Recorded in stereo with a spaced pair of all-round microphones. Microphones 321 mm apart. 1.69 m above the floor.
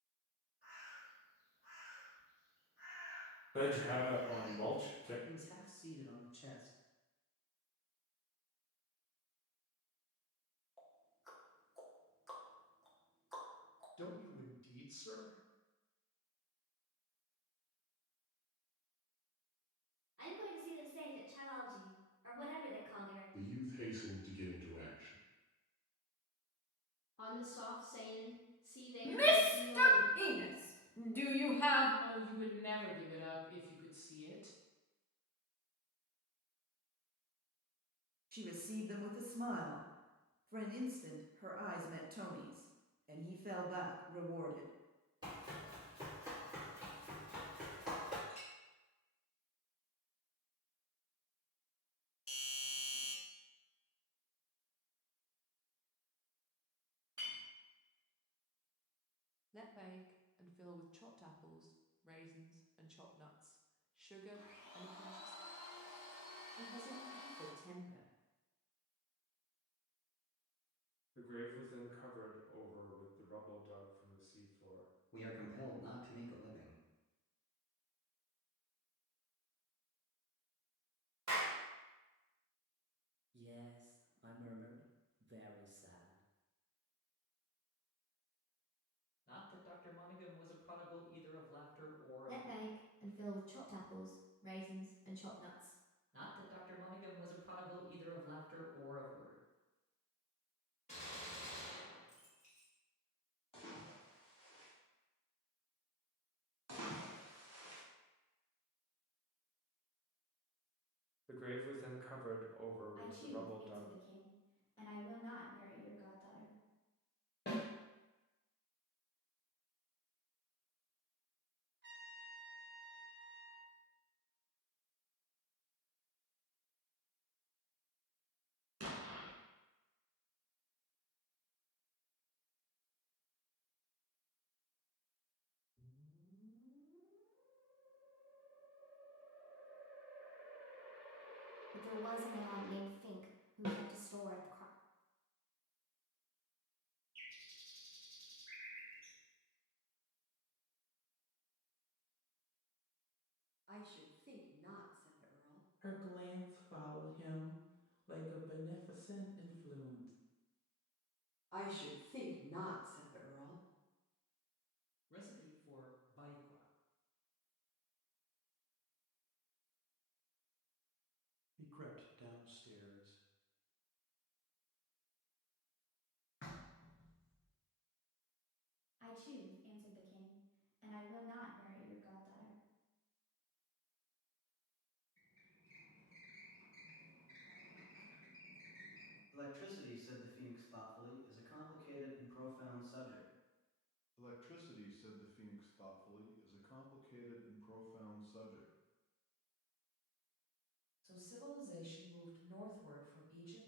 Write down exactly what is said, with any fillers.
Did you have it on mulch too? He was half-seated on the chest. Don't you indeed, sir? I'm going to see them safe at Chirology, or whatever they call there. The youth hastened to get into action. On the soft sand, see they... Mister Enos! Do you have... Oh, you would never give it up if you could see it. She received them with a smile. For an instant, her eyes met Tony's, and he fell back, rewarded. Let bake and fill with chopped apples, raisins and chopped nuts, sugar and crushed. He has an evil temper. The grave was then covered over with the rubble dug from the seafloor. We are compelled not to make a living. Yes, I murmured, very sad. Not that Doctor Monaghan was a prodigal either of laughter or... Let bake and fill with chopped apples, raisins and chopped nuts. Not that Doctor Monaghan was a prodigal either of laughter or of word. The grave was then covered over with I too, rubble dug. The king, and I will not marry your goddaughter. But there was a man named Fink who kept a store at the car. I should think not, said the Earl. Her glance followed him like a beneficent influence. I should think not, said the Earl. Recipe for Baikwa. He crept downstairs. I choose, answered the king, and I will not marry your goddaughter. Electricity, said the Phoenix thoughtfully, is a complicated and profound subject. Electricity, said the Phoenix thoughtfully, is a complicated and profound subject. So civilization moved northward from Egypt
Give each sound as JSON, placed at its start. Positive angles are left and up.
{"t": 0.6, "sound": "a bird", "side_deg": 25, "distance_m": 1.9}
{"t": 3.5, "sound": "hammering", "side_deg": 30, "distance_m": 1.6}
{"t": 5.2, "sound": "a man speaking", "side_deg": 20, "distance_m": 0.8}
{"t": 10.8, "sound": "ticking", "side_deg": 0, "distance_m": 0.8}
{"t": 14.0, "sound": "a man speaking", "side_deg": 60, "distance_m": 0.8}
{"t": 20.2, "sound": "a woman speaking", "side_deg": -45, "distance_m": 1.1}
{"t": 23.3, "sound": "a man speaking", "side_deg": 15, "distance_m": 1.8}
{"t": 27.2, "sound": "a woman speaking", "side_deg": 45, "distance_m": 0.7}
{"t": 29.1, "sound": "a shout", "side_deg": 5, "distance_m": 0.5}
{"t": 32.0, "sound": "a woman speaking", "side_deg": 5, "distance_m": 1.1}
{"t": 38.3, "sound": "a woman speaking", "side_deg": -25, "distance_m": 0.6}
{"t": 45.2, "sound": "running footsteps", "side_deg": -15, "distance_m": 1.8}
{"t": 48.3, "sound": "a clink", "side_deg": 20, "distance_m": 0.7}
{"t": 52.3, "sound": "a doorbell", "side_deg": 45, "distance_m": 0.5}
{"t": 57.2, "sound": "a clink", "side_deg": -10, "distance_m": 1.6}
{"t": 59.5, "sound": "a woman speaking", "side_deg": 0, "distance_m": 0.5}
{"t": 64.3, "sound": "a blender", "side_deg": 65, "distance_m": 0.6}
{"t": 66.5, "sound": "a woman speaking", "side_deg": 0, "distance_m": 0.7}
{"t": 71.2, "sound": "a man speaking", "side_deg": 35, "distance_m": 1.2}
{"t": 75.1, "sound": "a man speaking", "side_deg": 40, "distance_m": 0.7}
{"t": 81.3, "sound": "a clap", "side_deg": -55, "distance_m": 0.9}
{"t": 83.3, "sound": "a man speaking", "side_deg": -35, "distance_m": 0.6}
{"t": 89.3, "sound": "a man speaking", "side_deg": 30, "distance_m": 1.0}
{"t": 92.3, "sound": "a woman speaking", "side_deg": 40, "distance_m": 1.1}
{"t": 96.1, "sound": "a man speaking", "side_deg": -40, "distance_m": 1.0}
{"t": 100.9, "sound": "a gunshot", "side_deg": 20, "distance_m": 1.0}
{"t": 103.5, "sound": "a splash", "side_deg": 15, "distance_m": 0.9}
{"t": 106.7, "sound": "a splash", "side_deg": -50, "distance_m": 0.7}
{"t": 111.3, "sound": "a man speaking", "side_deg": 0, "distance_m": 0.7}
{"t": 113.0, "sound": "a woman speaking", "side_deg": 15, "distance_m": 1.3}
{"t": 117.5, "sound": "a snare drum", "side_deg": 30, "distance_m": 0.9}
{"t": 121.8, "sound": "a trumpet", "side_deg": -35, "distance_m": 0.5}
{"t": 128.8, "sound": "an explosion", "side_deg": -45, "distance_m": 0.6}
{"t": 135.8, "sound": "a whoosh", "side_deg": -5, "distance_m": 1.7}
{"t": 141.7, "sound": "a woman speaking", "side_deg": -65, "distance_m": 0.5}
{"t": 143.7, "sound": "a snare drum", "side_deg": -60, "distance_m": 0.6}
{"t": 147.2, "sound": "a bird", "side_deg": -55, "distance_m": 0.6}
{"t": 153.7, "sound": "a woman speaking", "side_deg": -30, "distance_m": 0.7}
{"t": 155.8, "sound": "a woman speaking", "side_deg": 30, "distance_m": 1.2}
{"t": 161.5, "sound": "a woman speaking", "side_deg": 15, "distance_m": 1.7}
{"t": 165.1, "sound": "a man speaking", "side_deg": 40, "distance_m": 0.7}
{"t": 171.6, "sound": "a man speaking", "side_deg": -80, "distance_m": 0.6}
{"t": 176.4, "sound": "knocking", "side_deg": 35, "distance_m": 0.6}
{"t": 179.0, "sound": "a woman speaking", "side_deg": -20, "distance_m": 1.1}
{"t": 185.2, "sound": "a squeak", "side_deg": 40, "distance_m": 1.0}
{"t": 189.3, "sound": "a man speaking", "side_deg": 10, "distance_m": 1.7}
{"t": 194.2, "sound": "a man speaking", "side_deg": 20, "distance_m": 0.6}
{"t": 201.0, "sound": "a woman speaking", "side_deg": -25, "distance_m": 1.6}